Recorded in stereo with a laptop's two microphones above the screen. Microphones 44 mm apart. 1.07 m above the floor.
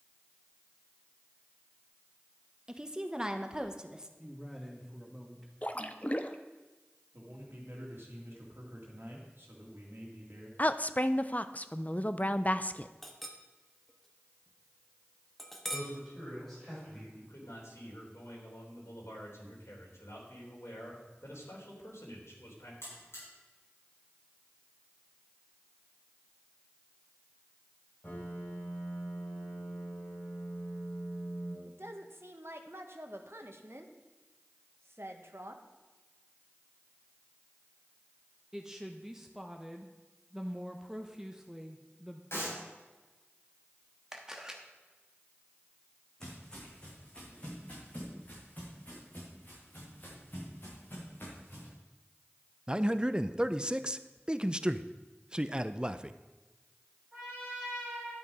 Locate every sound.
2.7 s a woman speaking: 15° right (ahead or behind), 1.1 m
4.2 s a man speaking: 5° right (ahead or behind), 2.5 m
5.6 s a splash: 30° left (ahead or behind), 0.8 m
7.1 s a man speaking: 55° right (ahead or behind), 2.5 m
10.6 s a woman speaking: 35° left (ahead or behind), 0.5 m
13.0 s a clink: 5° left (ahead or behind), 0.9 m
15.7 s a man speaking: centre (ahead or behind), 6 m
17.2 s a man speaking: 85° left, 3.5 m
22.8 s a buzzer: 65° left (ahead or behind), 5.5 m
28.0 s a piano: 40° left (ahead or behind), 6.5 m
31.6 s a woman speaking: 60° right (ahead or behind), 1.1 m
38.5 s a woman speaking: 10° right (ahead or behind), 0.9 m
42.3 s a clap: 65° left (ahead or behind), 6 m
44.1 s a camera shutter: 10° right (ahead or behind), 1.0 m
46.2 s footsteps: 15° left (ahead or behind), 3.5 m; by 51.7 s 50° left (ahead or behind), 6 m
52.7 s a man speaking: 20° right (ahead or behind), 0.5 m
57.1 s a trumpet: 10° right (ahead or behind), 4.5 m